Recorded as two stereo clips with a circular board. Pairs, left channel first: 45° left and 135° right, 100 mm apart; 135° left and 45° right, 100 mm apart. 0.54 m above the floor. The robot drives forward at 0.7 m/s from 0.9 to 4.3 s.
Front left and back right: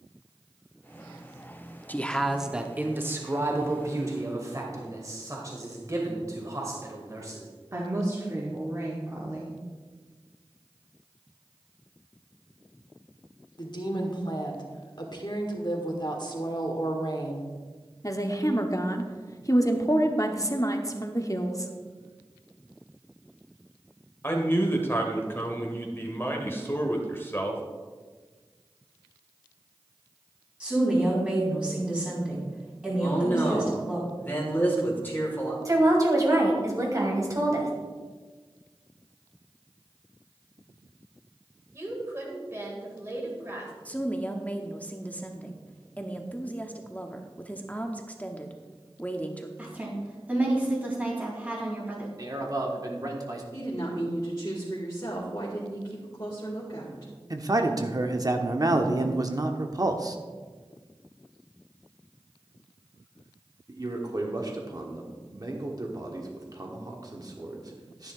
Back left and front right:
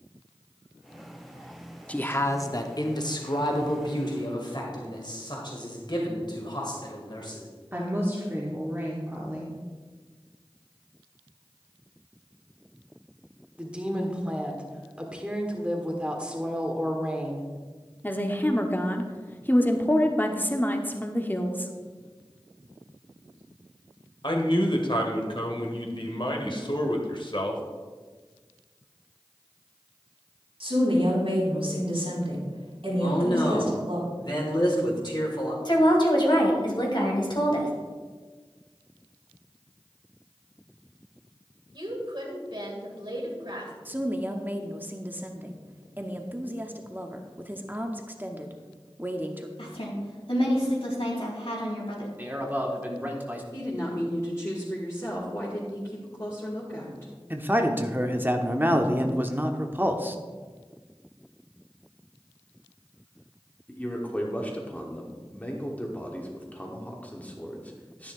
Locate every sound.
1.9 s a man speaking: 80° left, 0.6 m; by 7.5 s 170° left, 1.8 m
7.7 s a woman speaking: 95° right, 1.3 m
13.6 s a woman speaking: 30° left, 1.5 m
18.0 s a woman speaking: 75° left, 0.9 m
24.2 s a man speaking: 110° left, 1.6 m
30.6 s a woman speaking: 55° right, 5 m
33.0 s a man speaking: 110° left, 1.9 m
35.6 s a woman speaking: 170° left, 2.5 m
41.7 s a woman speaking: 75° right, 2.5 m
43.9 s a woman speaking: 5° right, 0.8 m
49.6 s a woman speaking: 155° left, 3.5 m
52.2 s a man speaking: 110° right, 1.7 m
53.5 s a woman speaking: 85° left, 2 m
57.3 s a man speaking: 105° right, 0.9 m
63.7 s a man speaking: 160° right, 1.2 m